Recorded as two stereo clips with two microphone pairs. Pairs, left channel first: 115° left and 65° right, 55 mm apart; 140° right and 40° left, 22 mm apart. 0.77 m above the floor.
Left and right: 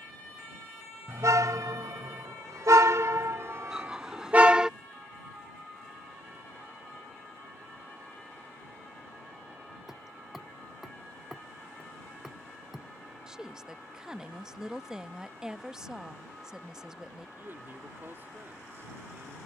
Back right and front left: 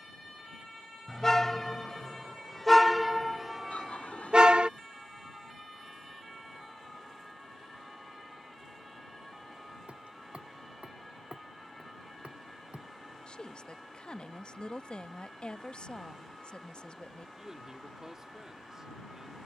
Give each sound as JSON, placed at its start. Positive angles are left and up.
{"t": 1.1, "sound": "a car horn", "azimuth_deg": -65}
{"t": 3.7, "sound": "laughter", "azimuth_deg": -145}
{"t": 9.9, "sound": "hammering", "azimuth_deg": 15}
{"t": 13.3, "sound": "a woman speaking", "azimuth_deg": -135}
{"t": 17.4, "sound": "a man speaking", "azimuth_deg": -25}